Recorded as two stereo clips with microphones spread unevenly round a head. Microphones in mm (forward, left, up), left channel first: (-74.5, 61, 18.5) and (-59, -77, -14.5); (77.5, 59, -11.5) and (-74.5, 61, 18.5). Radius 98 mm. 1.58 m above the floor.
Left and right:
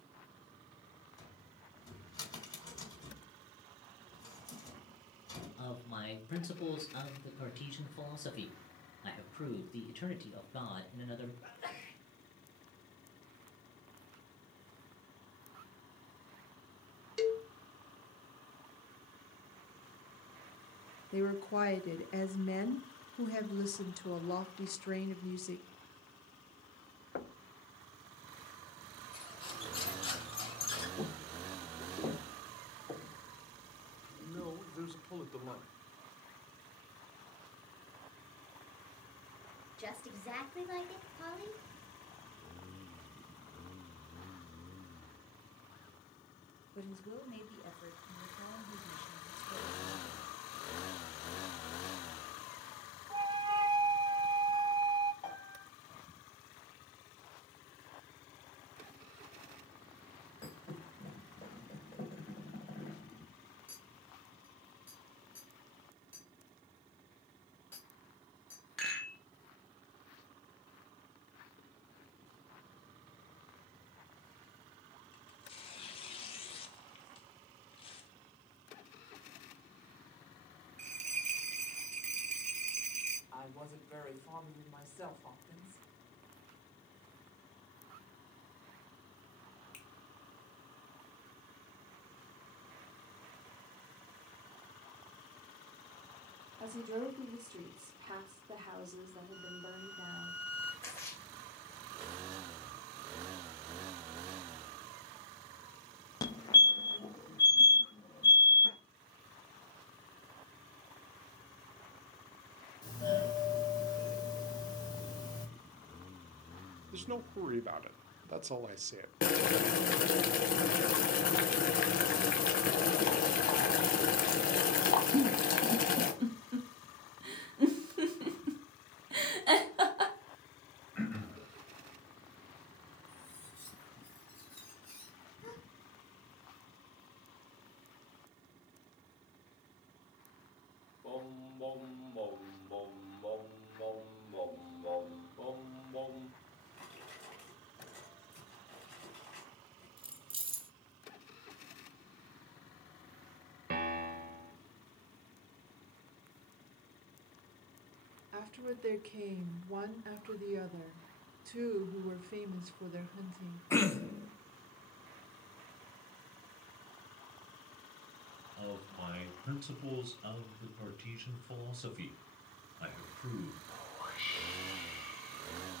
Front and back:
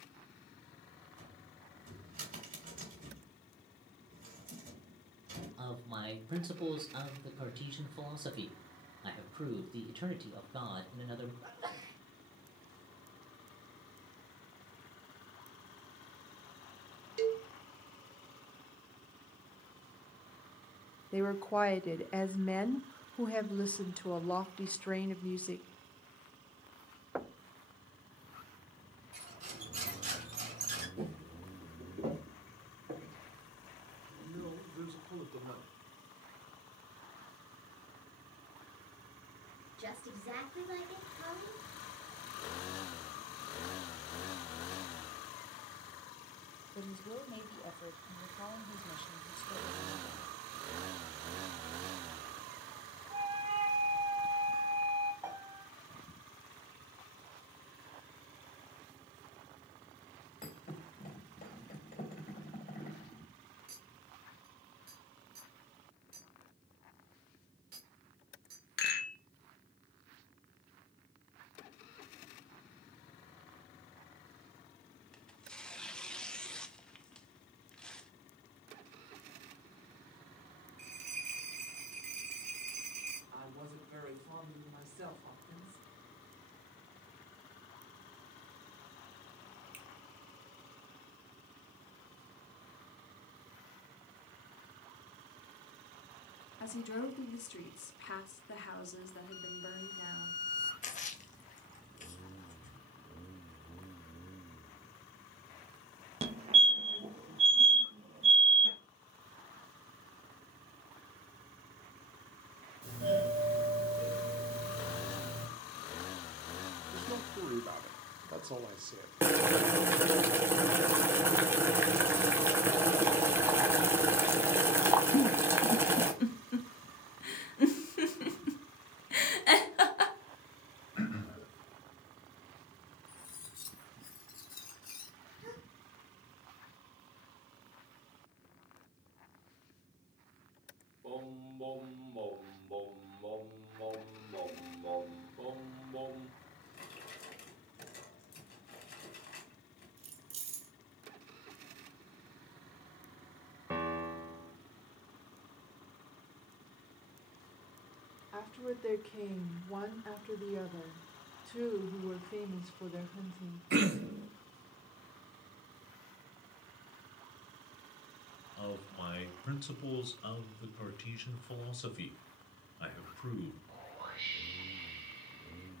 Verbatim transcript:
Of my principles of the Cartesian philosophy, I have proved the eternity of God in another... They were quieted as men who have listened to a lofty strain of music. No, there's a pull at the right. Just exactly like it, Polly? But his will made the effort in recalling his mission to straight. I wasn't very fond of you myself, Hopkins. As he drove through the streets, past the houses that had been burned down, don't worry about it. That's all I said. Boom, boom, boom, boom, boom, boom, boom, boom, boom, boom. Afterward there came, one after the other, two who were famous for their hunting. Of my principles of the Cartesian philosophy, I have proved.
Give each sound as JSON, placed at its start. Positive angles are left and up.
{"t": 1.2, "sound": "a cupboard door", "azimuth_deg": 155, "distance_m": 4.5}
{"t": 5.6, "sound": "a man speaking", "azimuth_deg": 120, "distance_m": 1.3}
{"t": 11.4, "sound": "a sneeze", "azimuth_deg": 115, "distance_m": 1.5}
{"t": 17.2, "sound": "a cowbell", "azimuth_deg": -175, "distance_m": 0.8}
{"t": 21.1, "sound": "a woman speaking", "azimuth_deg": 80, "distance_m": 0.8}
{"t": 27.1, "sound": "knocking", "azimuth_deg": 100, "distance_m": 0.5}
{"t": 29.1, "sound": "cutlery clinking", "azimuth_deg": 145, "distance_m": 4.5}
{"t": 31.0, "sound": "footsteps", "azimuth_deg": 165, "distance_m": 2.5}
{"t": 34.1, "sound": "a man speaking", "azimuth_deg": -175, "distance_m": 1.5}
{"t": 39.8, "sound": "a woman speaking", "azimuth_deg": -175, "distance_m": 3.5}
{"t": 46.8, "sound": "a woman speaking", "azimuth_deg": 60, "distance_m": 1.0}
{"t": 53.1, "sound": "a flute", "azimuth_deg": -145, "distance_m": 0.5}
{"t": 55.2, "sound": "a piano", "azimuth_deg": 115, "distance_m": 2.5}
{"t": 60.4, "sound": "a thud", "azimuth_deg": 35, "distance_m": 3.0}
{"t": 63.7, "sound": "a clink", "azimuth_deg": 170, "distance_m": 3.5}
{"t": 68.8, "sound": "a rattle", "azimuth_deg": 15, "distance_m": 1.4}
{"t": 75.1, "sound": "tearing paper", "azimuth_deg": 90, "distance_m": 0.8}
{"t": 80.8, "sound": "a bell", "azimuth_deg": -125, "distance_m": 0.6}
{"t": 83.3, "sound": "a woman speaking", "azimuth_deg": 170, "distance_m": 3.0}
{"t": 89.7, "sound": "a finger snap", "azimuth_deg": 105, "distance_m": 2.0}
{"t": 96.6, "sound": "a woman speaking", "azimuth_deg": -15, "distance_m": 1.1}
{"t": 99.3, "sound": "a violin", "azimuth_deg": -10, "distance_m": 0.7}
{"t": 100.8, "sound": "a splash", "azimuth_deg": 35, "distance_m": 1.3}
{"t": 106.2, "sound": "a fire alarm", "azimuth_deg": 160, "distance_m": 0.7}
{"t": 112.8, "sound": "a doorbell", "azimuth_deg": 155, "distance_m": 3.5}
{"t": 116.9, "sound": "a man speaking", "azimuth_deg": -125, "distance_m": 0.6}
{"t": 119.2, "sound": "boiling", "azimuth_deg": 105, "distance_m": 1.0}
{"t": 125.1, "sound": "a giggle", "azimuth_deg": -15, "distance_m": 0.8}
{"t": 130.9, "sound": "throat clearing", "azimuth_deg": 50, "distance_m": 1.5}
{"t": 133.1, "sound": "cutlery clinking", "azimuth_deg": 25, "distance_m": 1.3}
{"t": 135.4, "sound": "a gasp", "azimuth_deg": 145, "distance_m": 4.5}
{"t": 141.0, "sound": "singing", "azimuth_deg": 135, "distance_m": 3.5}
{"t": 146.4, "sound": "a drawer", "azimuth_deg": 20, "distance_m": 2.5}
{"t": 150.0, "sound": "keys jangling", "azimuth_deg": -140, "distance_m": 0.7}
{"t": 153.7, "sound": "a piano", "azimuth_deg": -100, "distance_m": 0.7}
{"t": 158.3, "sound": "a woman speaking", "azimuth_deg": -95, "distance_m": 0.7}
{"t": 163.7, "sound": "throat clearing", "azimuth_deg": 170, "distance_m": 1.3}
{"t": 168.6, "sound": "a man speaking", "azimuth_deg": -35, "distance_m": 1.2}
{"t": 173.7, "sound": "a whoosh", "azimuth_deg": 180, "distance_m": 3.5}